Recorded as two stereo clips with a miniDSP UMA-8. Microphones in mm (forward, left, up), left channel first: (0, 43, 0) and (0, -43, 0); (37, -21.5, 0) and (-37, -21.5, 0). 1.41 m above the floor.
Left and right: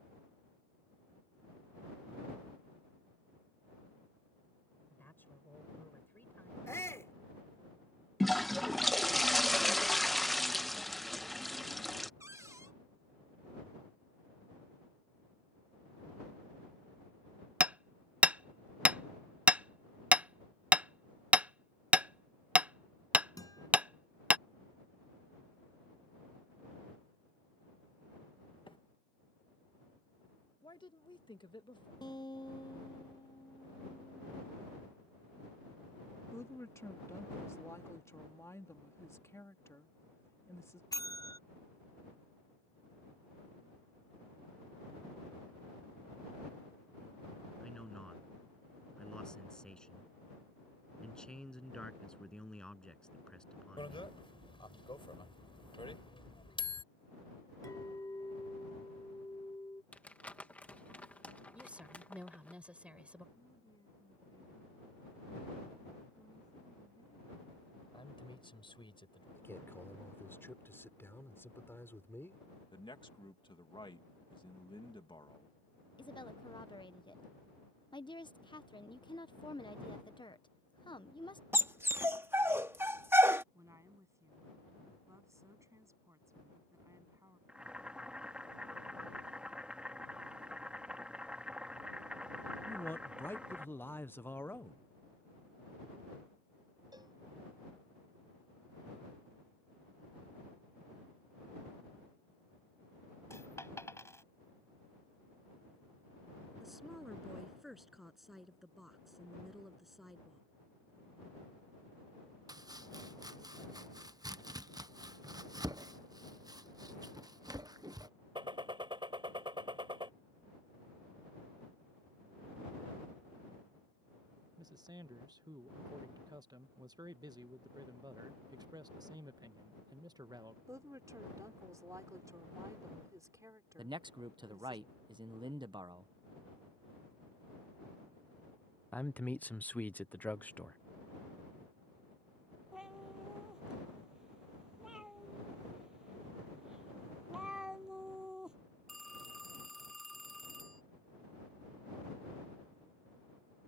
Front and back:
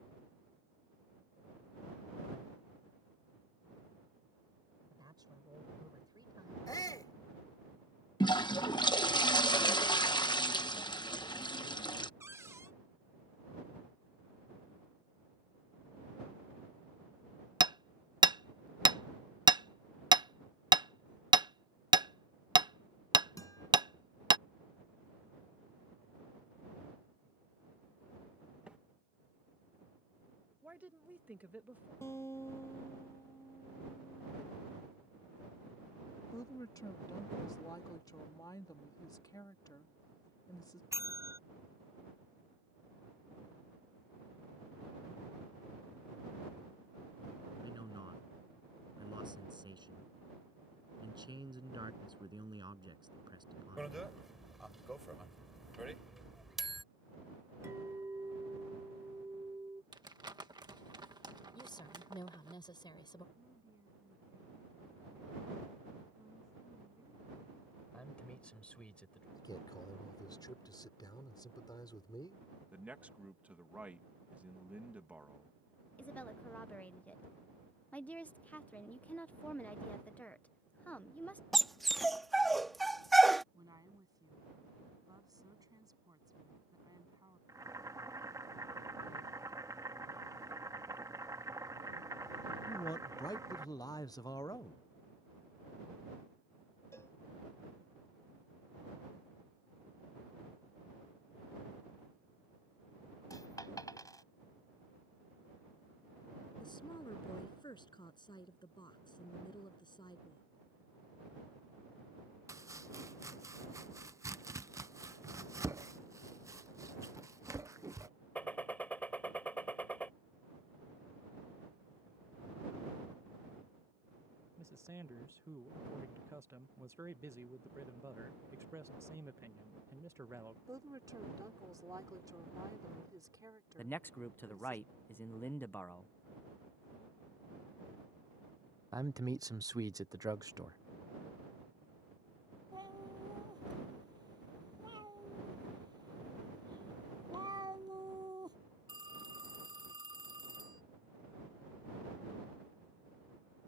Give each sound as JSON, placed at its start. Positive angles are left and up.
{"t": 4.9, "sound": "a woman speaking", "azimuth_deg": 155}
{"t": 6.7, "sound": "a shout", "azimuth_deg": 30}
{"t": 8.2, "sound": "a toilet flushing", "azimuth_deg": 0}
{"t": 12.2, "sound": "a cupboard door", "azimuth_deg": -135}
{"t": 17.6, "sound": "hammering", "azimuth_deg": -165}
{"t": 23.4, "sound": "a guitar", "azimuth_deg": 40}
{"t": 28.7, "sound": "a microwave", "azimuth_deg": 105}
{"t": 30.6, "sound": "a woman speaking", "azimuth_deg": 110}
{"t": 32.0, "sound": "a guitar", "azimuth_deg": 55}
{"t": 36.3, "sound": "a woman speaking", "azimuth_deg": 30}
{"t": 40.9, "sound": "a bell", "azimuth_deg": 135}
{"t": 47.6, "sound": "a man speaking", "azimuth_deg": 170}
{"t": 53.8, "sound": "a bicycle bell", "azimuth_deg": 95}
{"t": 57.6, "sound": "a clink", "azimuth_deg": 135}
{"t": 59.9, "sound": "crumpling", "azimuth_deg": 160}
{"t": 61.5, "sound": "a woman speaking", "azimuth_deg": -15}
{"t": 63.4, "sound": "a woman speaking", "azimuth_deg": 130}
{"t": 67.9, "sound": "a man speaking", "azimuth_deg": 75}
{"t": 69.3, "sound": "a man speaking", "azimuth_deg": 25}
{"t": 72.7, "sound": "a man speaking", "azimuth_deg": 110}
{"t": 76.0, "sound": "a woman speaking", "azimuth_deg": 70}
{"t": 81.5, "sound": "a dog barking", "azimuth_deg": -85}
{"t": 83.5, "sound": "a woman speaking", "azimuth_deg": -145}
{"t": 87.5, "sound": "boiling", "azimuth_deg": -165}
{"t": 92.7, "sound": "a man speaking", "azimuth_deg": 25}
{"t": 96.9, "sound": "a cowbell", "azimuth_deg": -55}
{"t": 103.3, "sound": "a dropped coin", "azimuth_deg": 30}
{"t": 106.6, "sound": "a woman speaking", "azimuth_deg": -5}
{"t": 112.5, "sound": "chopping", "azimuth_deg": -135}
{"t": 118.3, "sound": "a gunshot", "azimuth_deg": -70}
{"t": 124.6, "sound": "a man speaking", "azimuth_deg": -130}
{"t": 130.7, "sound": "a woman speaking", "azimuth_deg": -145}
{"t": 133.8, "sound": "a man speaking", "azimuth_deg": -65}
{"t": 138.9, "sound": "a man speaking", "azimuth_deg": 160}
{"t": 142.7, "sound": "a cat meowing", "azimuth_deg": -175}
{"t": 148.9, "sound": "a phone ringing", "azimuth_deg": 175}